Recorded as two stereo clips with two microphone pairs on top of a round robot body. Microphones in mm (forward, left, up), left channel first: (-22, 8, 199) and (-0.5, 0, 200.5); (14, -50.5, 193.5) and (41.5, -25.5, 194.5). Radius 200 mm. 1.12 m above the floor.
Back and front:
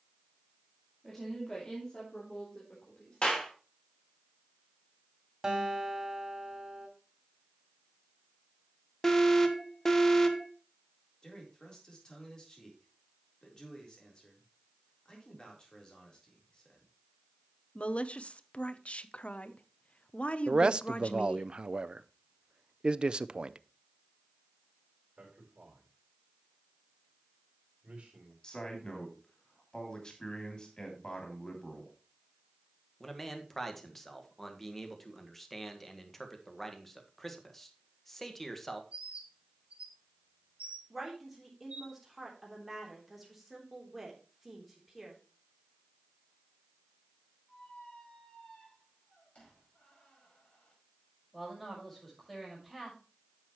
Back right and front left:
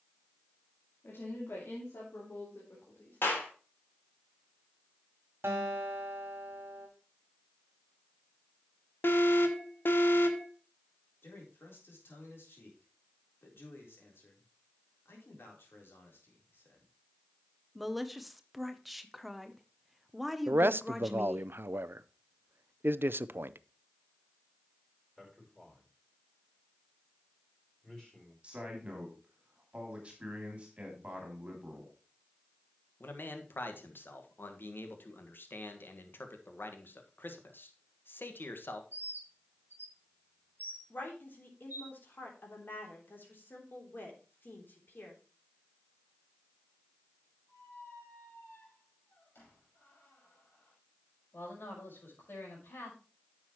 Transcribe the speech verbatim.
attended by insuperable difficulties. Jerry thrust his tongue in his cheek, but Julius answered. "I can vouch for his honesty," he said. "Malicious sprite," she cried. "Why do you The rest of the volume, me? however, is disappointing. Chapter five. Mission. Side note, all experience at bottom liberal. When a man prides himself on being able to understand and interpret the writings of Chrysippus, say to yourself, right into the inmost heart of a matter does her simple wit seem to peer. While the Nautilus was clearing a path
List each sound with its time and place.
1.0 s a woman speaking: 115° right, 2.5 m; by 3.2 s 165° right, 4.5 m
3.2 s a clap: 155° right, 3 m
5.4 s a guitar: 40° left, 1.5 m
9.0 s an alarm: 130° right, 1.4 m
11.2 s a man speaking: 145° right, 4 m
17.8 s a woman speaking: 130° left, 0.8 m
20.5 s a man speaking: 30° left, 0.5 m
25.2 s a man speaking: 70° right, 4 m
28.4 s a man speaking: 100° left, 3 m
33.0 s a man speaking: 125° right, 1.7 m
38.9 s a bird: 15° left, 0.6 m
40.9 s a woman speaking: 110° right, 3.5 m
47.5 s a squeak: 160° right, 5.5 m
51.3 s a man speaking: 120° right, 5 m